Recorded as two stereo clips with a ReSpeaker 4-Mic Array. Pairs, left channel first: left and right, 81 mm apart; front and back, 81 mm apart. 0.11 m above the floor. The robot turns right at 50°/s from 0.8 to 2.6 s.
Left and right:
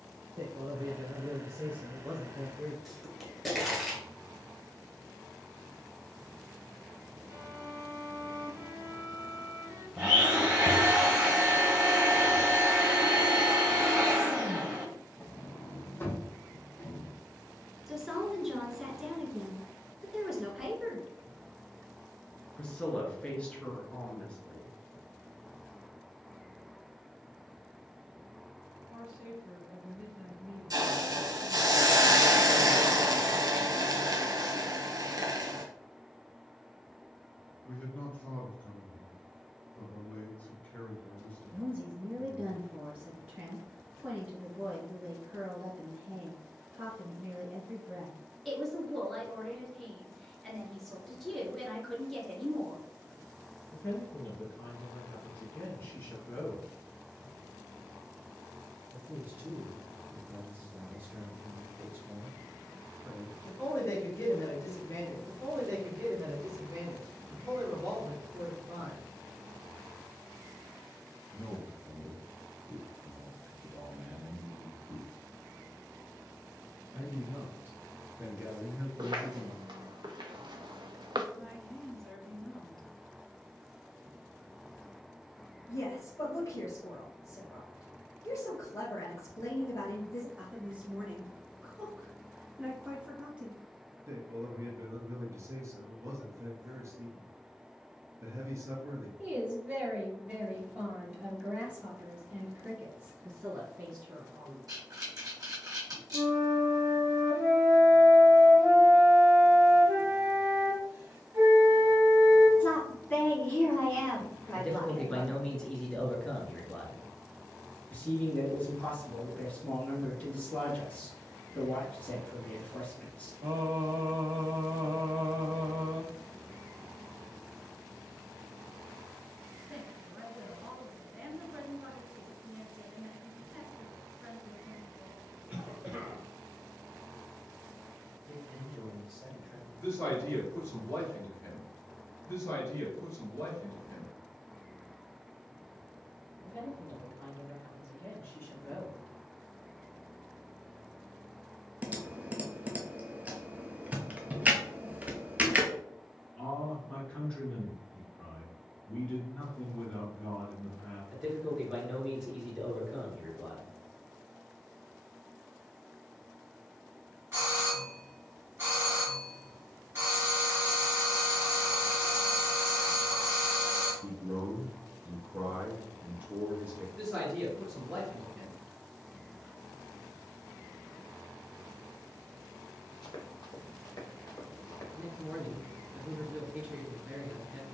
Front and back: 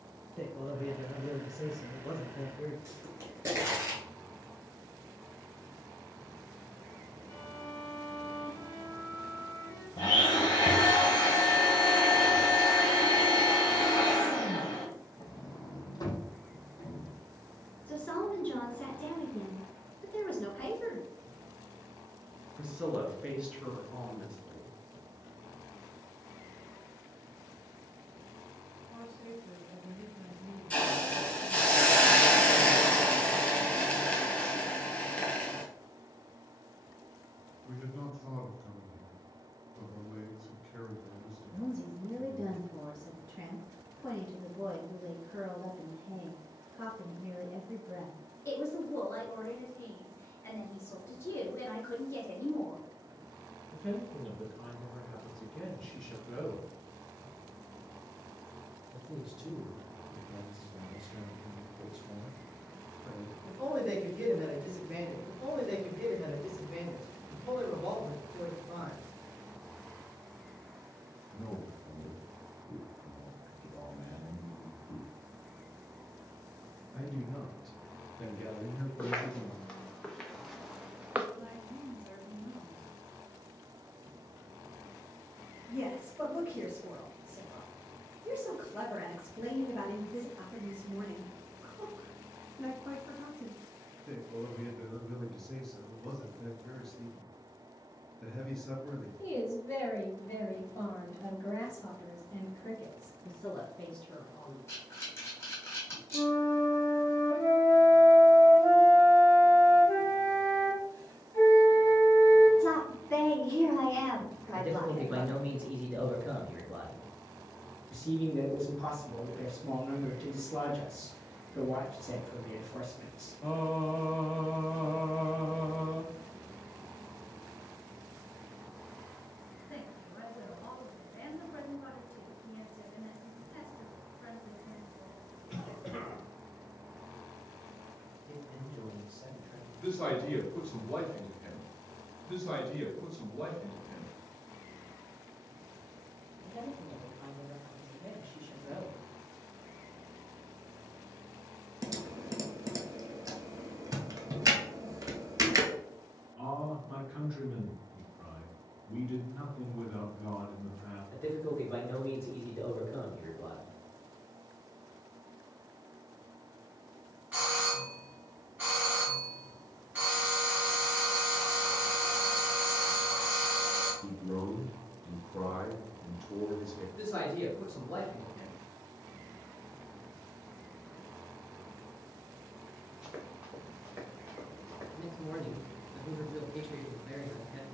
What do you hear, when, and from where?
0.4 s a man speaking: 80° right, 1.5 m; by 2.8 s 10° left, 1.5 m
2.9 s a pop: 175° left, 1.6 m
7.3 s a violin: 50° right, 1.3 m
10.0 s a blender: 15° right, 1.4 m
15.2 s a sliding door: 30° left, 0.7 m
17.9 s a woman speaking: 10° right, 1.1 m
22.6 s a woman speaking: 135° left, 1.2 m
28.9 s a woman speaking: 155° right, 1.7 m
30.7 s a hiss: 70° right, 0.7 m
37.6 s a man speaking: 100° left, 1.2 m
41.5 s a woman speaking: 140° right, 1.6 m
48.5 s a woman speaking: 10° left, 1.4 m
53.7 s a woman speaking: 75° left, 1.4 m
58.9 s a man speaking: 110° right, 1.6 m
63.5 s a man speaking: 115° left, 1.6 m
65.3 s a man speaking: 100° right, 1.8 m
71.3 s a man speaking: 20° right, 1.3 m
76.9 s a man speaking: 80° right, 1.5 m
79.0 s footsteps: 75° right, 1.5 m; by 81.2 s 115° right, 0.5 m
81.3 s a woman speaking: 165° left, 1.1 m
85.7 s a woman speaking: 115° left, 2 m
90.4 s a woman speaking: 150° right, 1.1 m
94.1 s a man speaking: 80° right, 1.4 m
99.2 s a woman speaking: 30° right, 1.7 m
103.2 s a woman speaking: 60° right, 1.2 m
104.7 s breathing: 55° right, 1.5 m
106.1 s a flute: 50° right, 1.9 m
112.6 s a woman speaking: 50° left, 1.7 m
114.5 s a man speaking: 150° left, 1.1 m
117.9 s a man speaking: 65° left, 1.7 m
123.4 s singing: 75° right, 1.3 m
129.7 s a woman speaking: 30° right, 1.2 m
135.5 s a cough: 95° right, 1.6 m
138.3 s a man speaking: 160° right, 1.9 m
139.8 s a man speaking: 70° left, 2 m
142.2 s a man speaking: 85° left, 1.6 m
146.4 s a woman speaking: 125° left, 2.0 m
151.8 s typing on a keyboard: 155° right, 0.6 m
156.4 s a man speaking: 135° left, 1.8 m
161.1 s a man speaking: 10° right, 1.9 m
167.3 s a doorbell: 120° right, 2 m
174.0 s a man speaking: 100° right, 1.1 m
177.0 s a man speaking: 5° right, 1.8 m
183.0 s running footsteps: 105° left, 1.2 m; by 184.8 s 135° left, 1.8 m
184.9 s a man speaking: 95° right, 1.1 m